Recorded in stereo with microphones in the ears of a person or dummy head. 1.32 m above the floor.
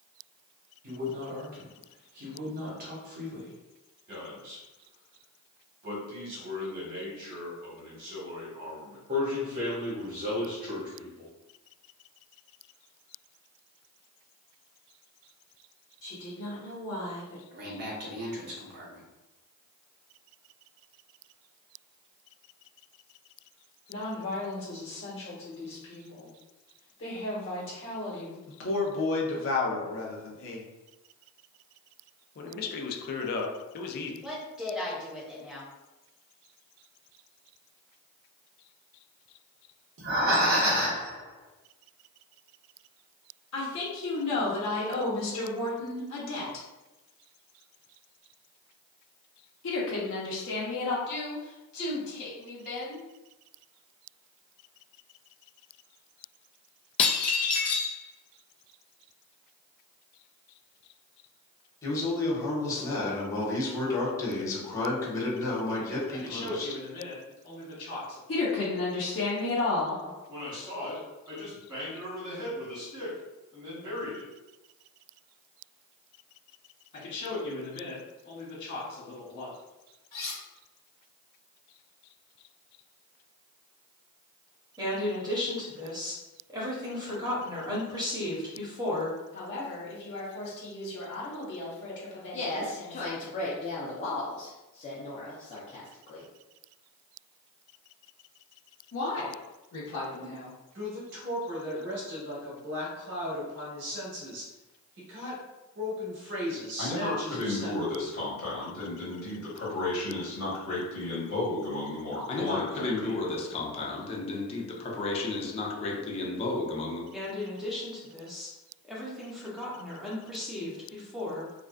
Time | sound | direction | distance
0.8 | a man speaking | 45° right (ahead or behind) | 0.9 m
4.1 | a man speaking | 50° right (ahead or behind) | 1.0 m
9.1 | a man speaking | 35° right (ahead or behind) | 0.9 m
16.0 | a woman speaking | 65° left (ahead or behind) | 1.3 m
17.5 | a man speaking | 50° right (ahead or behind) | 0.7 m
23.9 | a woman speaking | 60° left (ahead or behind) | 1.2 m
28.5 | a man speaking | 55° left (ahead or behind) | 0.6 m
32.4 | a man speaking | 50° left (ahead or behind) | 0.5 m
34.2 | a woman speaking | centre (ahead or behind) | 0.8 m
40.0 | breathing | 65° right (ahead or behind) | 0.6 m
43.5 | a woman speaking | 65° left (ahead or behind) | 1.0 m
49.6 | a woman speaking | 70° left (ahead or behind) | 0.9 m
51.1 | a woman speaking | 50° left (ahead or behind) | 1.4 m
57.0 | dishes clattering | 35° left (ahead or behind) | 0.7 m
61.8 | a man speaking | 15° left (ahead or behind) | 1.0 m
66.1 | a man speaking | 55° left (ahead or behind) | 1.5 m
68.3 | a woman speaking | 80° left | 1.2 m
70.3 | a man speaking | 30° right (ahead or behind) | 0.9 m
76.9 | a man speaking | 50° left (ahead or behind) | 1.5 m
80.1 | cutlery clinking | 50° left (ahead or behind) | 1.3 m
84.8 | a woman speaking | 20° right (ahead or behind) | 0.8 m
89.3 | a woman speaking | 60° left (ahead or behind) | 1.3 m
92.3 | a woman speaking | 35° left (ahead or behind) | 0.5 m
98.9 | a woman speaking | 70° left (ahead or behind) | 1.0 m
100.8 | a woman speaking | 60° right (ahead or behind) | 0.9 m
106.8 | a man speaking | 70° left (ahead or behind) | 1.2 m
112.3 | a man speaking | 30° left (ahead or behind) | 0.6 m
117.1 | a woman speaking | centre (ahead or behind) | 0.6 m